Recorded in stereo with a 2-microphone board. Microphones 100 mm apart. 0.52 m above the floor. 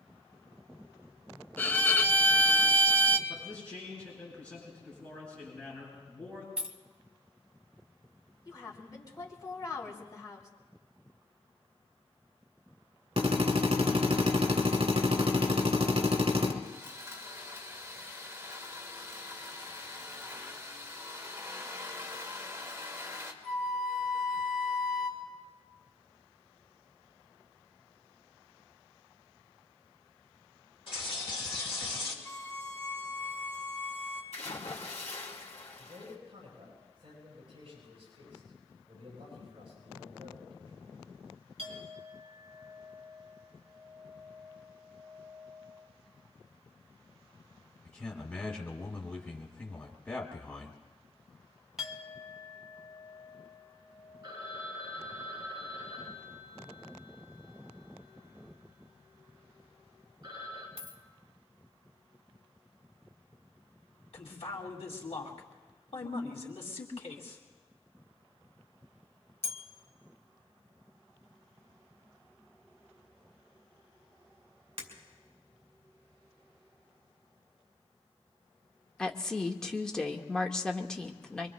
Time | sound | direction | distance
1.6 | a violin | 20° left (ahead or behind) | 0.8 m
3.3 | a man speaking | 10° left (ahead or behind) | 7.5 m
6.6 | keys jangling | 10° right (ahead or behind) | 0.8 m
8.4 | a woman speaking | 40° left (ahead or behind) | 3.5 m
13.2 | a drill | 65° right (ahead or behind) | 1.7 m
16.6 | sawing | 25° right (ahead or behind) | 1.3 m
23.4 | a flute | 10° left (ahead or behind) | 2.5 m
30.9 | a bird | 55° left (ahead or behind) | 3 m
32.2 | a violin | 30° left (ahead or behind) | 1.8 m
34.3 | a splash | 85° left | 2 m
35.8 | a man speaking | 50° right (ahead or behind) | 9.5 m
41.6 | a clink | 70° right (ahead or behind) | 4 m
47.9 | a man speaking | 20° left (ahead or behind) | 1.4 m
51.8 | a clink | 5° right (ahead or behind) | 1.0 m
54.2 | a phone ringing | 40° right (ahead or behind) | 4 m
60.8 | a dropped coin | 70° right (ahead or behind) | 1.0 m
64.1 | a man speaking | 70° left (ahead or behind) | 2.5 m
69.4 | a bell | 25° left (ahead or behind) | 0.8 m
74.8 | breaking glass | 60° right (ahead or behind) | 2.5 m
79.0 | a woman speaking | 5° left (ahead or behind) | 1.0 m